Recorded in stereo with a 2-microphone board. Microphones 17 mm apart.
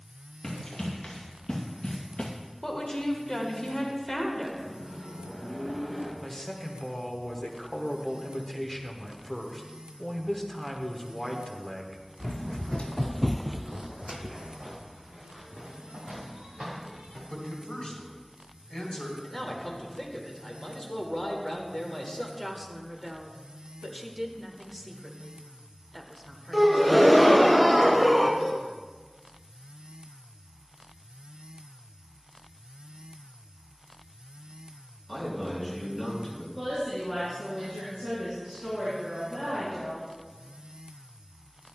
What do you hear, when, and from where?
0.4 s running footsteps: 20° left (ahead or behind), 3.5 m; by 2.3 s 40° left (ahead or behind), 1.9 m
2.6 s a woman speaking: 30° left (ahead or behind), 1.7 m
4.6 s a microwave: 5° right (ahead or behind), 2.5 m
6.2 s a man speaking: 30° left (ahead or behind), 1.1 m
12.2 s running footsteps: 70° left (ahead or behind), 1.4 m; by 17.2 s 85° right, 4 m
17.3 s a man speaking: 50° left (ahead or behind), 2.5 m
19.2 s a man speaking: 40° left (ahead or behind), 1.5 m
22.4 s a woman speaking: 20° right (ahead or behind), 1.0 m
26.5 s a gasp: 10° right (ahead or behind), 1.4 m
28.4 s a cowbell: 10° left (ahead or behind), 2.5 m
35.1 s a man speaking: 15° left (ahead or behind), 4.5 m
36.5 s a woman speaking: 35° right (ahead or behind), 3.5 m